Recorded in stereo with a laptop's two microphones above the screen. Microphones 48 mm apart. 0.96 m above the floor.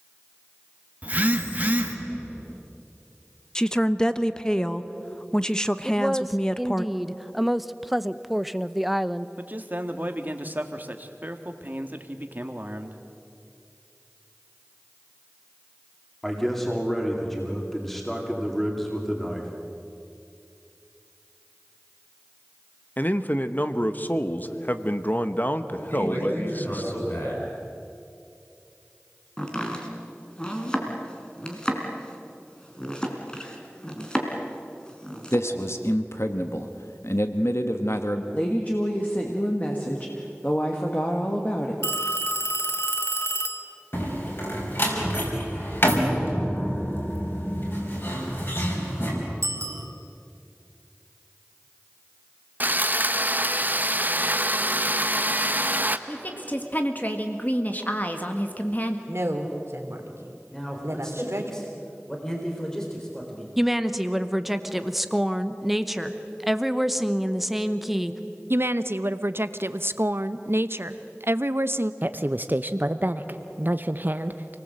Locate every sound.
1.0 s a phone buzzing: 35° right (ahead or behind), 1.5 m
3.5 s a woman speaking: 15° left (ahead or behind), 0.7 m
5.8 s a woman speaking: 5° right (ahead or behind), 0.6 m
9.4 s a man speaking: 40° right (ahead or behind), 1.4 m
16.2 s a man speaking: 5° left (ahead or behind), 2.5 m
23.0 s a man speaking: 35° left (ahead or behind), 0.9 m
25.9 s a man speaking: 55° left (ahead or behind), 7 m
29.4 s chopping: 20° left (ahead or behind), 3.5 m
35.3 s a man speaking: 65° left (ahead or behind), 1.3 m
38.3 s a woman speaking: 30° left (ahead or behind), 1.5 m
41.8 s a phone ringing: 60° left (ahead or behind), 1.6 m
43.9 s a door slam: 50° left (ahead or behind), 5 m
49.4 s a bicycle bell: 90° right, 4 m
52.6 s sawing: 40° right (ahead or behind), 0.9 m
56.1 s a woman speaking: 35° left (ahead or behind), 1.7 m
59.1 s a woman speaking: 65° right (ahead or behind), 3 m
60.5 s a man speaking: 10° left (ahead or behind), 4 m
63.6 s a woman speaking: 5° right (ahead or behind), 0.9 m
68.5 s a woman speaking: 55° right (ahead or behind), 0.8 m
72.0 s a woman speaking: 45° right (ahead or behind), 0.7 m